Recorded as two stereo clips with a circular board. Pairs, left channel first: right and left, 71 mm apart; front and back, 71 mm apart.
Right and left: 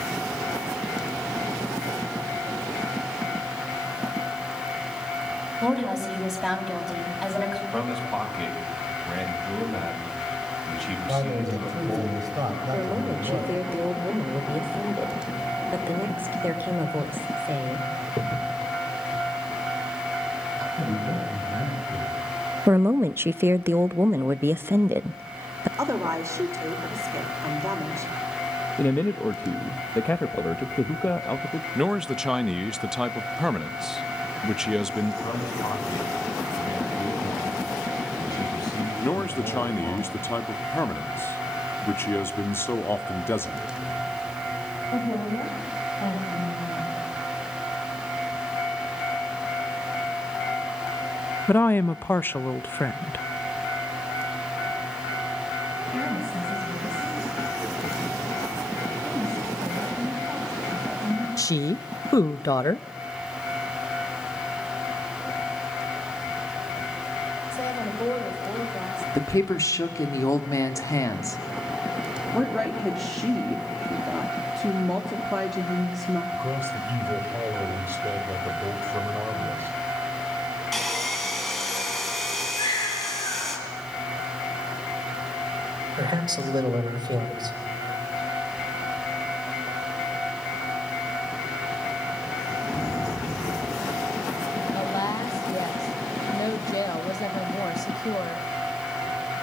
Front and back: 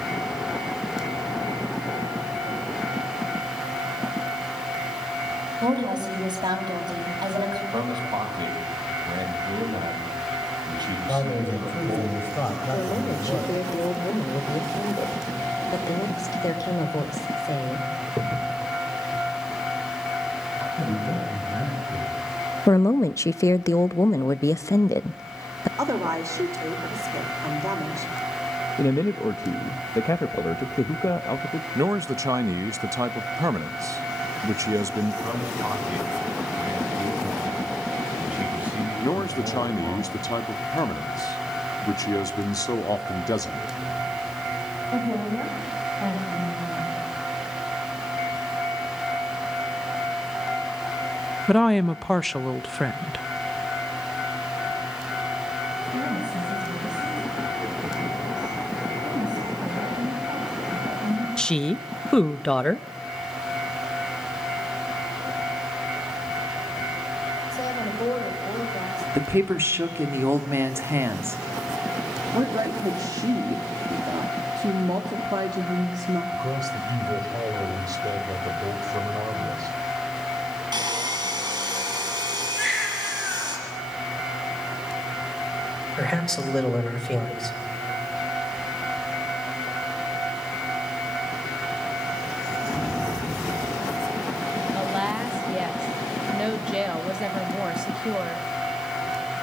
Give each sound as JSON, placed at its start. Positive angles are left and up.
{"t": 5.6, "sound": "a woman speaking", "azimuth_deg": 180, "distance_m": 6.5}
{"t": 7.7, "sound": "a man speaking", "azimuth_deg": -175, "distance_m": 6.5}
{"t": 11.1, "sound": "a man speaking", "azimuth_deg": 60, "distance_m": 6.5}
{"t": 12.7, "sound": "a woman speaking", "azimuth_deg": 30, "distance_m": 3.5}
{"t": 18.0, "sound": "a crack", "azimuth_deg": 115, "distance_m": 2.5}
{"t": 20.8, "sound": "a man speaking", "azimuth_deg": -50, "distance_m": 9.0}
{"t": 22.7, "sound": "a woman speaking", "azimuth_deg": 40, "distance_m": 0.6}
{"t": 25.8, "sound": "a woman speaking", "azimuth_deg": 135, "distance_m": 3.5}
{"t": 28.8, "sound": "a man speaking", "azimuth_deg": -30, "distance_m": 1.0}
{"t": 31.8, "sound": "a man speaking", "azimuth_deg": 170, "distance_m": 0.8}
{"t": 35.2, "sound": "a man speaking", "azimuth_deg": -110, "distance_m": 6.0}
{"t": 39.0, "sound": "a man speaking", "azimuth_deg": -35, "distance_m": 1.4}
{"t": 44.9, "sound": "a woman speaking", "azimuth_deg": -95, "distance_m": 6.5}
{"t": 51.5, "sound": "a woman speaking", "azimuth_deg": -90, "distance_m": 0.5}
{"t": 55.8, "sound": "a woman speaking", "azimuth_deg": -170, "distance_m": 7.5}
{"t": 61.4, "sound": "a woman speaking", "azimuth_deg": -80, "distance_m": 0.7}
{"t": 67.5, "sound": "a woman speaking", "azimuth_deg": -35, "distance_m": 5.0}
{"t": 69.2, "sound": "a woman speaking", "azimuth_deg": -130, "distance_m": 1.9}
{"t": 72.3, "sound": "a woman speaking", "azimuth_deg": 180, "distance_m": 2.0}
{"t": 76.3, "sound": "a man speaking", "azimuth_deg": 155, "distance_m": 3.5}
{"t": 80.7, "sound": "sawing", "azimuth_deg": -175, "distance_m": 9.5}
{"t": 82.6, "sound": "a baby crying", "azimuth_deg": -90, "distance_m": 9.0}
{"t": 86.0, "sound": "a man speaking", "azimuth_deg": 80, "distance_m": 4.0}
{"t": 92.7, "sound": "an explosion", "azimuth_deg": -95, "distance_m": 9.5}
{"t": 94.7, "sound": "a woman speaking", "azimuth_deg": -105, "distance_m": 1.7}